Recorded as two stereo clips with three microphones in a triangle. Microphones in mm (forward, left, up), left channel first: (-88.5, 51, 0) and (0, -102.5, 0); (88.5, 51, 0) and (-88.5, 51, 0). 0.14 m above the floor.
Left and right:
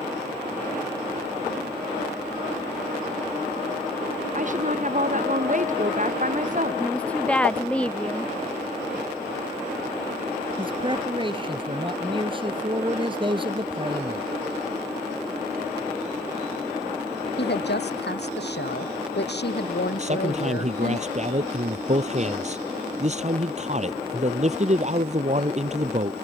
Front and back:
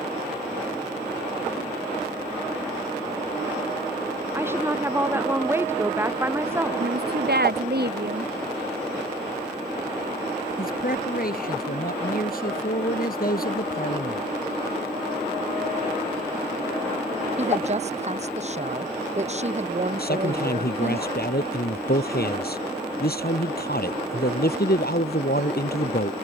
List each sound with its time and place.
4.3 s a woman speaking: 105° right
6.8 s a woman speaking: 155° right
10.6 s a man speaking: 5° right
17.4 s a woman speaking: 130° left
20.0 s a man speaking: 15° right